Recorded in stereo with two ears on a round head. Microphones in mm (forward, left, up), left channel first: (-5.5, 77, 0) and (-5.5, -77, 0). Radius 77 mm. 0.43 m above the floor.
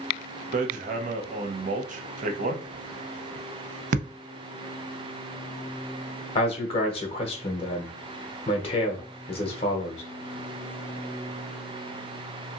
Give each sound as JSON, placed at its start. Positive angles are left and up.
{"t": 0.5, "sound": "hammering", "side_deg": -50, "distance_m": 0.5}
{"t": 6.3, "sound": "a man speaking", "side_deg": 35, "distance_m": 0.9}